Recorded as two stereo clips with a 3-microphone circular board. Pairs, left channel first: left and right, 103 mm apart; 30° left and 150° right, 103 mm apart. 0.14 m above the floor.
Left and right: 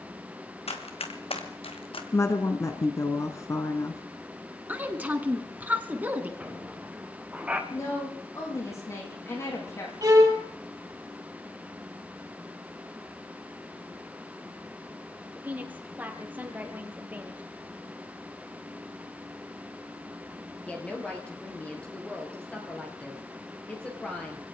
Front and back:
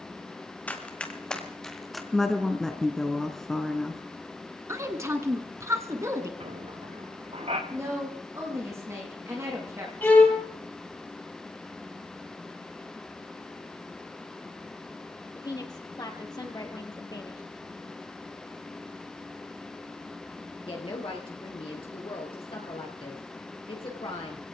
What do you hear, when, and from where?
0.7 s running footsteps: 105° left, 2.5 m; by 2.0 s 120° left, 2 m
2.1 s a woman speaking: 110° left, 1.2 m
4.7 s a woman speaking: 145° right, 1.7 m
6.4 s a squeak: 170° right, 2 m
7.7 s a woman speaking: 150° left, 6.5 m
10.0 s a violin: 40° right, 3 m
15.3 s a woman speaking: 20° right, 3 m
20.6 s a woman speaking: 15° left, 3 m